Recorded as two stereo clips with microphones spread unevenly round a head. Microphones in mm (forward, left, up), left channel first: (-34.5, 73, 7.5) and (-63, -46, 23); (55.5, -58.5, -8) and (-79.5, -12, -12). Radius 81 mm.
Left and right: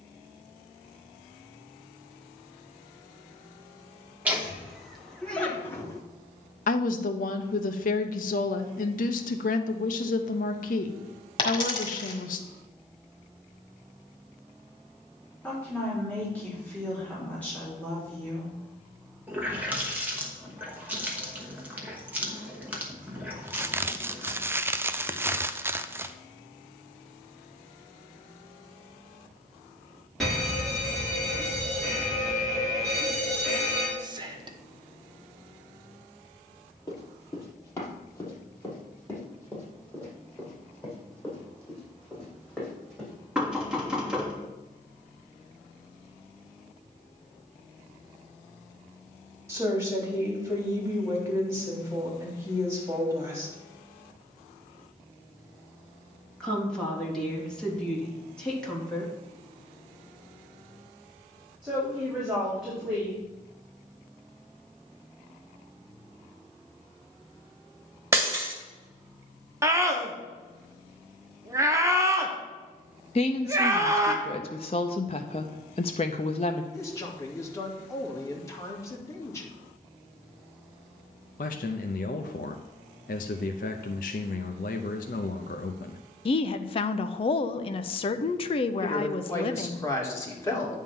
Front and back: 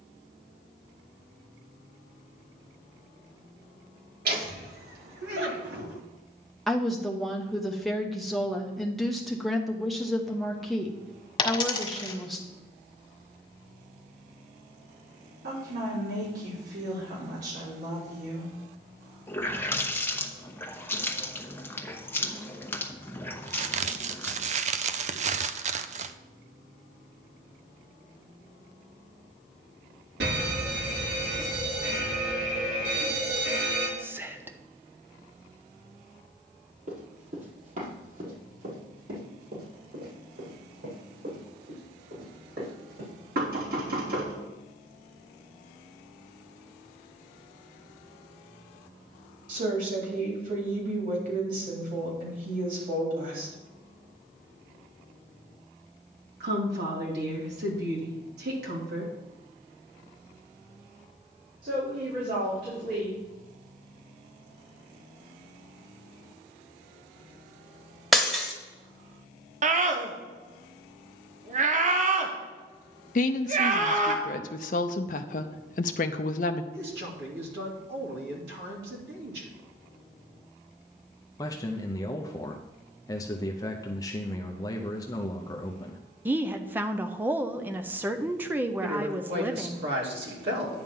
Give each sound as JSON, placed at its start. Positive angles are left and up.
{"t": 4.2, "sound": "laughter", "azimuth_deg": 180, "distance_m": 3.5}
{"t": 6.7, "sound": "a woman speaking", "azimuth_deg": 70, "distance_m": 0.9}
{"t": 11.4, "sound": "a dropped coin", "azimuth_deg": 20, "distance_m": 1.7}
{"t": 15.4, "sound": "a woman speaking", "azimuth_deg": 155, "distance_m": 4.0}
{"t": 19.3, "sound": "a running tap", "azimuth_deg": -65, "distance_m": 1.1}
{"t": 23.5, "sound": "a crack", "azimuth_deg": -170, "distance_m": 0.6}
{"t": 30.2, "sound": "a fire alarm", "azimuth_deg": 165, "distance_m": 4.5}
{"t": 34.0, "sound": "whispering", "azimuth_deg": -130, "distance_m": 0.9}
{"t": 36.9, "sound": "running footsteps", "azimuth_deg": 140, "distance_m": 3.0}
{"t": 43.4, "sound": "knocking", "azimuth_deg": 175, "distance_m": 3.0}
{"t": 49.5, "sound": "a woman speaking", "azimuth_deg": -170, "distance_m": 3.5}
{"t": 56.4, "sound": "a woman speaking", "azimuth_deg": 160, "distance_m": 3.5}
{"t": 61.6, "sound": "a woman speaking", "azimuth_deg": 170, "distance_m": 4.0}
{"t": 68.1, "sound": "breaking glass", "azimuth_deg": -110, "distance_m": 1.7}
{"t": 69.6, "sound": "a scream", "azimuth_deg": -165, "distance_m": 1.1}
{"t": 73.2, "sound": "a woman speaking", "azimuth_deg": 15, "distance_m": 0.5}
{"t": 76.7, "sound": "a man speaking", "azimuth_deg": 145, "distance_m": 2.5}
{"t": 81.4, "sound": "a man speaking", "azimuth_deg": 45, "distance_m": 0.6}
{"t": 86.2, "sound": "a woman speaking", "azimuth_deg": 90, "distance_m": 0.6}
{"t": 88.8, "sound": "a man speaking", "azimuth_deg": 145, "distance_m": 3.0}